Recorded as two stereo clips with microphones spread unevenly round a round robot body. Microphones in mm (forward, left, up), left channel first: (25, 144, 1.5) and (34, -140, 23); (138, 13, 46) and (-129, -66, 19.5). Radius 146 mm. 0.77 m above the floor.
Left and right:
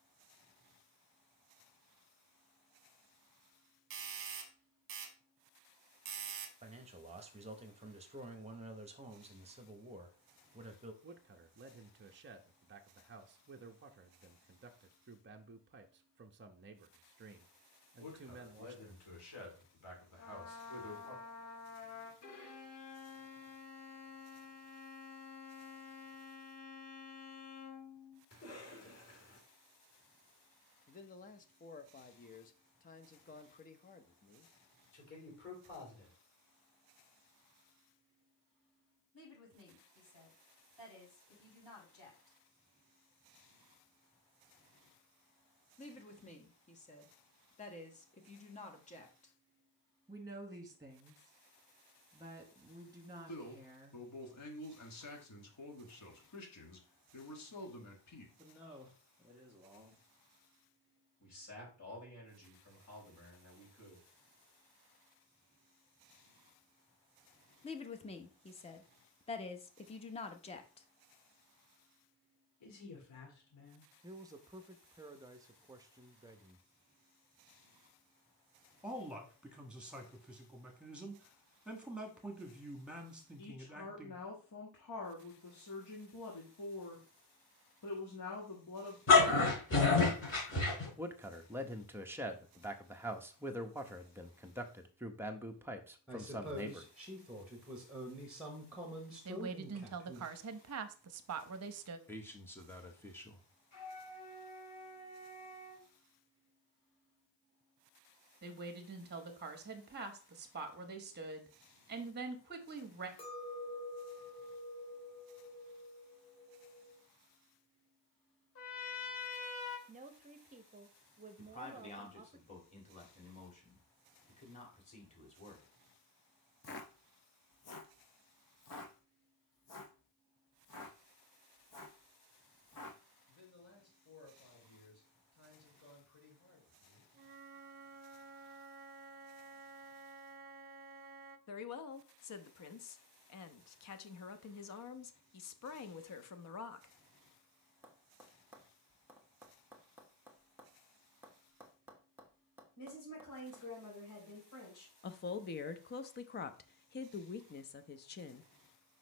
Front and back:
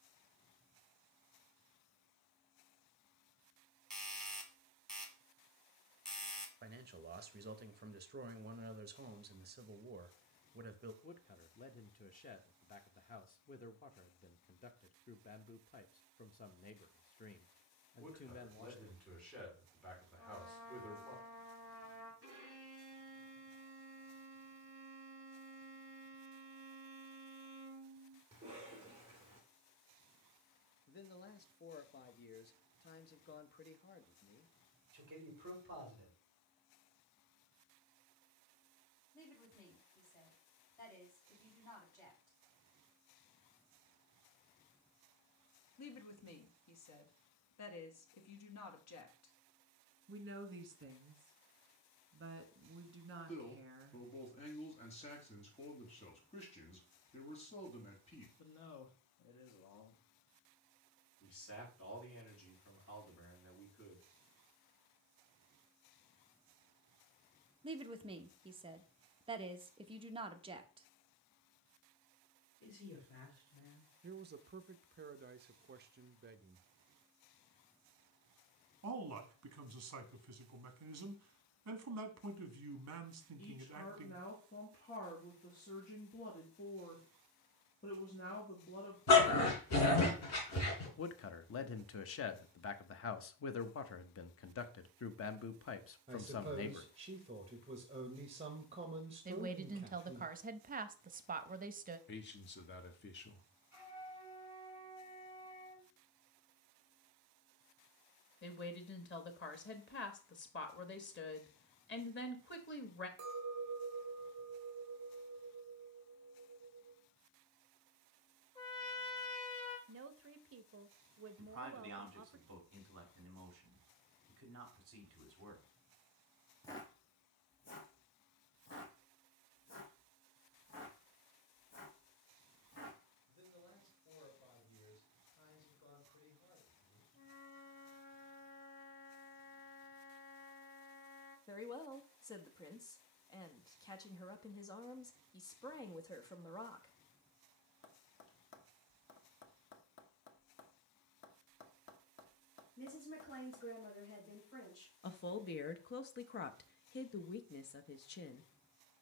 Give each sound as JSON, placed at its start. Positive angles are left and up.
{"t": 3.9, "sound": "a doorbell", "azimuth_deg": -75, "distance_m": 1.0}
{"t": 6.6, "sound": "a man speaking", "azimuth_deg": -150, "distance_m": 0.8}
{"t": 11.0, "sound": "a man speaking", "azimuth_deg": -45, "distance_m": 0.6}
{"t": 18.0, "sound": "a man speaking", "azimuth_deg": 105, "distance_m": 2.5}
{"t": 20.2, "sound": "a trumpet", "azimuth_deg": 60, "distance_m": 4.0}
{"t": 22.2, "sound": "a violin", "azimuth_deg": 115, "distance_m": 4.5}
{"t": 28.3, "sound": "a cough", "azimuth_deg": 130, "distance_m": 3.0}
{"t": 30.9, "sound": "a man speaking", "azimuth_deg": 60, "distance_m": 0.6}
{"t": 34.9, "sound": "a man speaking", "azimuth_deg": 140, "distance_m": 3.0}
{"t": 39.1, "sound": "a woman speaking", "azimuth_deg": 100, "distance_m": 5.0}
{"t": 45.8, "sound": "a woman speaking", "azimuth_deg": 35, "distance_m": 1.3}
{"t": 50.1, "sound": "a woman speaking", "azimuth_deg": -165, "distance_m": 1.3}
{"t": 53.3, "sound": "a man speaking", "azimuth_deg": 85, "distance_m": 1.7}
{"t": 58.4, "sound": "a man speaking", "azimuth_deg": -5, "distance_m": 1.0}
{"t": 61.2, "sound": "a man speaking", "azimuth_deg": 60, "distance_m": 4.0}
{"t": 67.6, "sound": "a woman speaking", "azimuth_deg": 145, "distance_m": 0.6}
{"t": 72.6, "sound": "a man speaking", "azimuth_deg": 65, "distance_m": 1.9}
{"t": 74.0, "sound": "a man speaking", "azimuth_deg": -165, "distance_m": 0.5}
{"t": 78.8, "sound": "a man speaking", "azimuth_deg": -175, "distance_m": 1.2}
{"t": 83.4, "sound": "a woman speaking", "azimuth_deg": 80, "distance_m": 1.4}
{"t": 89.1, "sound": "a dog barking", "azimuth_deg": 45, "distance_m": 3.5}
{"t": 91.0, "sound": "a man speaking", "azimuth_deg": -5, "distance_m": 0.7}
{"t": 96.1, "sound": "a man speaking", "azimuth_deg": 180, "distance_m": 1.0}
{"t": 99.2, "sound": "a woman speaking", "azimuth_deg": -115, "distance_m": 0.6}
{"t": 102.1, "sound": "a man speaking", "azimuth_deg": 25, "distance_m": 1.0}
{"t": 103.7, "sound": "a flute", "azimuth_deg": 115, "distance_m": 4.0}
{"t": 108.4, "sound": "a woman speaking", "azimuth_deg": -35, "distance_m": 1.3}
{"t": 113.2, "sound": "a clink", "azimuth_deg": 145, "distance_m": 2.0}
{"t": 118.5, "sound": "a trumpet", "azimuth_deg": 90, "distance_m": 1.2}
{"t": 119.9, "sound": "a woman speaking", "azimuth_deg": -150, "distance_m": 0.6}
{"t": 121.4, "sound": "a man speaking", "azimuth_deg": 155, "distance_m": 1.9}
{"t": 126.6, "sound": "footsteps", "azimuth_deg": 75, "distance_m": 0.8}
{"t": 133.3, "sound": "a man speaking", "azimuth_deg": 45, "distance_m": 4.5}
{"t": 137.1, "sound": "a flute", "azimuth_deg": -40, "distance_m": 0.5}
{"t": 141.5, "sound": "a woman speaking", "azimuth_deg": 95, "distance_m": 0.7}
{"t": 147.8, "sound": "tapping", "azimuth_deg": -5, "distance_m": 1.1}
{"t": 152.8, "sound": "a woman speaking", "azimuth_deg": 70, "distance_m": 3.0}
{"t": 155.0, "sound": "a woman speaking", "azimuth_deg": 60, "distance_m": 0.6}